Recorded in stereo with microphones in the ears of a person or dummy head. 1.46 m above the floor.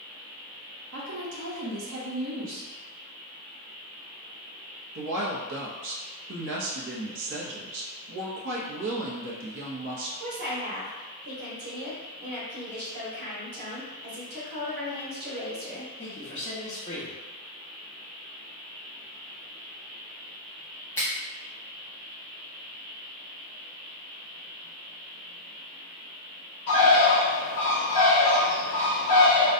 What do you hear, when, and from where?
0.9 s a woman speaking: 65° right (ahead or behind), 0.7 m
5.0 s a woman speaking: 60° right (ahead or behind), 0.5 m
10.2 s a woman speaking: 50° right (ahead or behind), 0.9 m
16.0 s a man speaking: 25° left (ahead or behind), 1.0 m
21.0 s a finger snap: 15° left (ahead or behind), 0.7 m
26.7 s a bird: 35° left (ahead or behind), 1.1 m